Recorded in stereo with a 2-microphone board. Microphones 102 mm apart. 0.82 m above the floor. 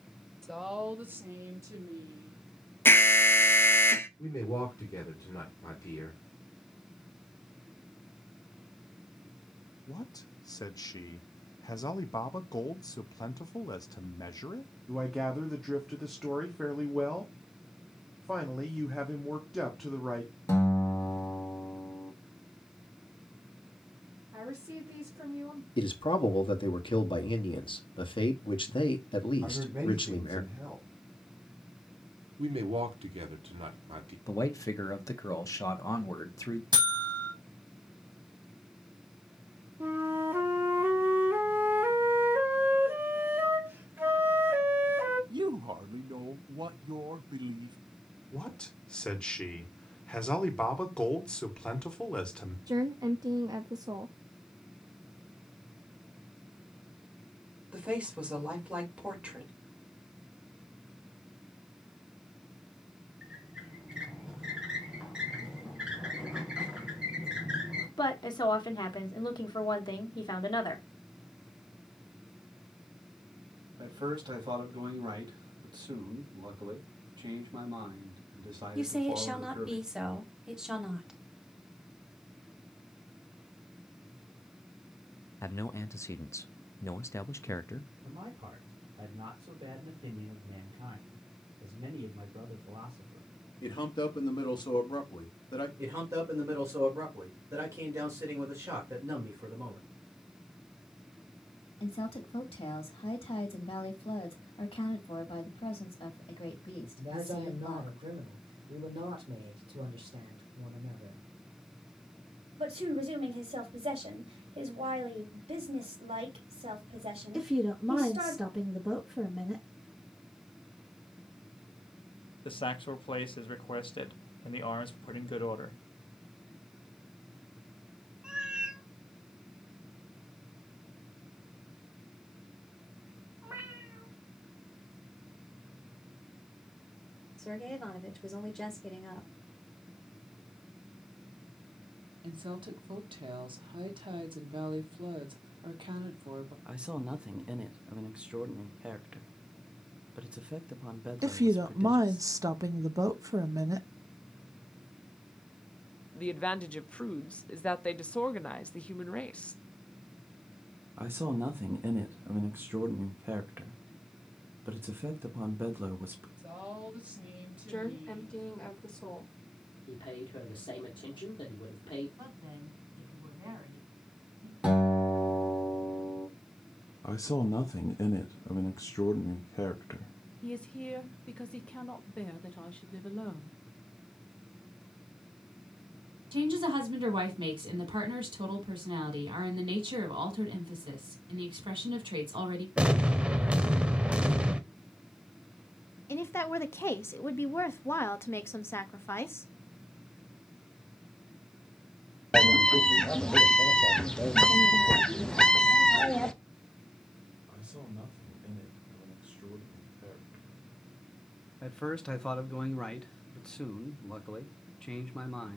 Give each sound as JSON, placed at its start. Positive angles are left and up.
{"t": 0.4, "sound": "a woman speaking", "side_deg": 5, "distance_m": 0.9}
{"t": 2.9, "sound": "an alarm", "side_deg": 20, "distance_m": 0.6}
{"t": 4.2, "sound": "a man speaking", "side_deg": 40, "distance_m": 2.0}
{"t": 9.9, "sound": "a man speaking", "side_deg": 40, "distance_m": 0.6}
{"t": 14.9, "sound": "a man speaking", "side_deg": 0, "distance_m": 1.1}
{"t": 20.5, "sound": "a guitar", "side_deg": 30, "distance_m": 1.6}
{"t": 24.3, "sound": "a woman speaking", "side_deg": -30, "distance_m": 2.5}
{"t": 25.8, "sound": "a man speaking", "side_deg": 55, "distance_m": 1.2}
{"t": 29.4, "sound": "a man speaking", "side_deg": -25, "distance_m": 4.5}
{"t": 32.4, "sound": "a man speaking", "side_deg": -75, "distance_m": 1.5}
{"t": 34.3, "sound": "a man speaking", "side_deg": 30, "distance_m": 1.1}
{"t": 36.7, "sound": "a buzzer", "side_deg": -45, "distance_m": 2.5}
{"t": 39.8, "sound": "a flute", "side_deg": -20, "distance_m": 0.8}
{"t": 45.3, "sound": "a man speaking", "side_deg": -50, "distance_m": 0.7}
{"t": 48.3, "sound": "a man speaking", "side_deg": 10, "distance_m": 1.5}
{"t": 52.7, "sound": "a woman speaking", "side_deg": -40, "distance_m": 0.6}
{"t": 57.7, "sound": "a woman speaking", "side_deg": -10, "distance_m": 3.0}
{"t": 63.2, "sound": "a squeak", "side_deg": -10, "distance_m": 3.5}
{"t": 68.0, "sound": "a woman speaking", "side_deg": 45, "distance_m": 1.5}
{"t": 73.8, "sound": "a man speaking", "side_deg": -50, "distance_m": 4.0}
{"t": 78.8, "sound": "a woman speaking", "side_deg": -5, "distance_m": 1.6}
{"t": 85.4, "sound": "a man speaking", "side_deg": 25, "distance_m": 0.5}
{"t": 88.0, "sound": "a man speaking", "side_deg": -65, "distance_m": 2.5}
{"t": 93.6, "sound": "a man speaking", "side_deg": 45, "distance_m": 1.5}
{"t": 95.8, "sound": "a man speaking", "side_deg": -30, "distance_m": 3.0}
{"t": 101.8, "sound": "a woman speaking", "side_deg": 60, "distance_m": 1.7}
{"t": 107.0, "sound": "a man speaking", "side_deg": -70, "distance_m": 3.0}
{"t": 112.6, "sound": "a woman speaking", "side_deg": -85, "distance_m": 3.5}
{"t": 117.3, "sound": "a woman speaking", "side_deg": -5, "distance_m": 1.4}
{"t": 122.5, "sound": "a man speaking", "side_deg": 55, "distance_m": 1.0}
{"t": 128.2, "sound": "a cat meowing", "side_deg": -10, "distance_m": 0.7}
{"t": 133.4, "sound": "a cat meowing", "side_deg": -25, "distance_m": 3.0}
{"t": 137.4, "sound": "a woman speaking", "side_deg": 5, "distance_m": 1.6}
{"t": 142.2, "sound": "a woman speaking", "side_deg": -55, "distance_m": 1.4}
{"t": 146.7, "sound": "a man speaking", "side_deg": -10, "distance_m": 0.9}
{"t": 151.2, "sound": "a woman speaking", "side_deg": -35, "distance_m": 0.7}
{"t": 156.2, "sound": "a woman speaking", "side_deg": 15, "distance_m": 0.6}
{"t": 161.0, "sound": "a man speaking", "side_deg": -20, "distance_m": 1.0}
{"t": 166.4, "sound": "a woman speaking", "side_deg": -10, "distance_m": 5.0}
{"t": 167.7, "sound": "a woman speaking", "side_deg": 10, "distance_m": 2.5}
{"t": 169.9, "sound": "a man speaking", "side_deg": 50, "distance_m": 1.6}
{"t": 172.2, "sound": "a woman speaking", "side_deg": -35, "distance_m": 5.5}
{"t": 174.6, "sound": "a guitar", "side_deg": -10, "distance_m": 3.0}
{"t": 177.0, "sound": "a man speaking", "side_deg": 35, "distance_m": 0.8}
{"t": 180.4, "sound": "a woman speaking", "side_deg": 10, "distance_m": 1.1}
{"t": 186.3, "sound": "a woman speaking", "side_deg": -60, "distance_m": 3.0}
{"t": 192.8, "sound": "an explosion", "side_deg": -10, "distance_m": 0.7}
{"t": 196.1, "sound": "a woman speaking", "side_deg": 25, "distance_m": 0.6}
{"t": 202.3, "sound": "a scream", "side_deg": 5, "distance_m": 0.6}
{"t": 207.5, "sound": "a man speaking", "side_deg": -10, "distance_m": 2.5}
{"t": 211.6, "sound": "a man speaking", "side_deg": 5, "distance_m": 1.0}